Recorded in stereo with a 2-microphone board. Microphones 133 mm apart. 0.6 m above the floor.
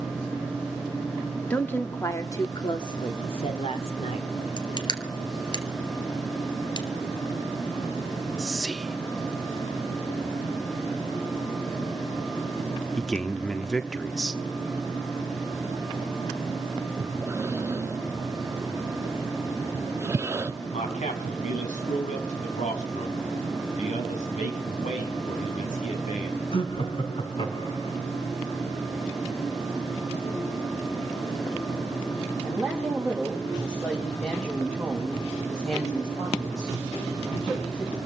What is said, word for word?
Don't inquire too closely, he said last night. See. He gained many victories. Our captain really threw up to the rostrum. The others making way for his B T advance. Laughing a little, despite his bantering tone, his hands in his pockets, he took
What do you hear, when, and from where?
1.5 s a woman speaking: 10° left (ahead or behind), 1.4 m; by 4.3 s 55° left (ahead or behind), 2 m
4.6 s crushing: 40° left (ahead or behind), 1.6 m
8.4 s whispering: centre (ahead or behind), 0.8 m
13.0 s a man speaking: 5° left (ahead or behind), 1.1 m
17.0 s breathing: 20° right (ahead or behind), 0.6 m
20.7 s a man speaking: 80° left, 5 m
26.5 s laughter: 40° left (ahead or behind), 4.5 m
32.4 s a woman speaking: 5° left (ahead or behind), 3.5 m